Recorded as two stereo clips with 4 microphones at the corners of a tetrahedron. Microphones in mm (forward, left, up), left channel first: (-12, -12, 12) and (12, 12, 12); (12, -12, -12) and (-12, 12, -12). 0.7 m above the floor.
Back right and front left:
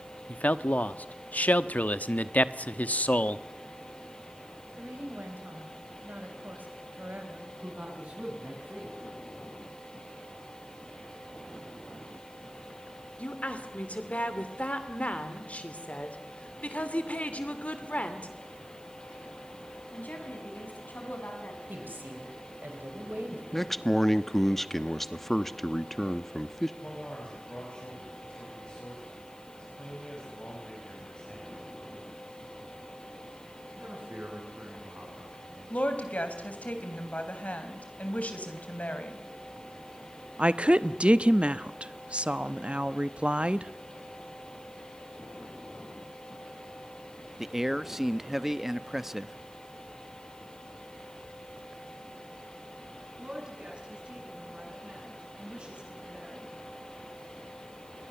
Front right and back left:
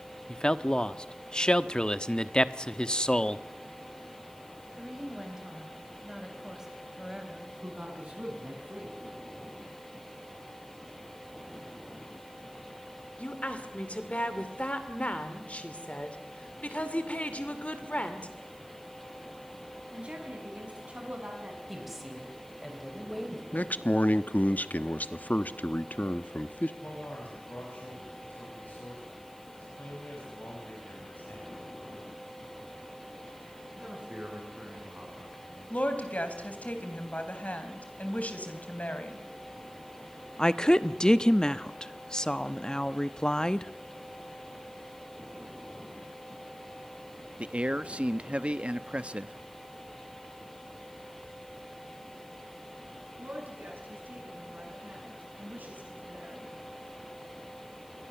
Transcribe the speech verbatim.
He felt lost, shelterless in the depths of his soul. The reading went on, not of course forever. Who got this room rent free? You asked me to bear with that man, she said, because he paid you a good rent. Interpreted you used the trouble about that. He was seated and waiting. Next morning, Coonskin was the first to return from fishing. Lord De Guest has taken him by the hand and wishes him to marry. I couldn't dig him out, Solomon Owl replied. The air seemed heavy and oppressive. Lord De Guest has taken him by the hand and wishes him to marry.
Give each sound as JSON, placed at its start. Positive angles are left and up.
{"t": 0.3, "sound": "a man speaking", "azimuth_deg": -105, "distance_m": 1.0}
{"t": 4.8, "sound": "a woman speaking", "azimuth_deg": 60, "distance_m": 5.0}
{"t": 7.6, "sound": "a woman speaking", "azimuth_deg": 80, "distance_m": 5.0}
{"t": 13.2, "sound": "a woman speaking", "azimuth_deg": -95, "distance_m": 2.5}
{"t": 19.9, "sound": "a woman speaking", "azimuth_deg": -170, "distance_m": 6.5}
{"t": 21.7, "sound": "a woman speaking", "azimuth_deg": 50, "distance_m": 4.5}
{"t": 23.5, "sound": "a man speaking", "azimuth_deg": -55, "distance_m": 1.0}
{"t": 26.8, "sound": "a man speaking", "azimuth_deg": -75, "distance_m": 5.0}
{"t": 33.8, "sound": "a man speaking", "azimuth_deg": 75, "distance_m": 9.0}
{"t": 35.7, "sound": "a woman speaking", "azimuth_deg": -90, "distance_m": 3.5}
{"t": 40.4, "sound": "a woman speaking", "azimuth_deg": 15, "distance_m": 0.7}
{"t": 47.4, "sound": "a man speaking", "azimuth_deg": 115, "distance_m": 0.7}
{"t": 53.2, "sound": "a woman speaking", "azimuth_deg": 100, "distance_m": 9.0}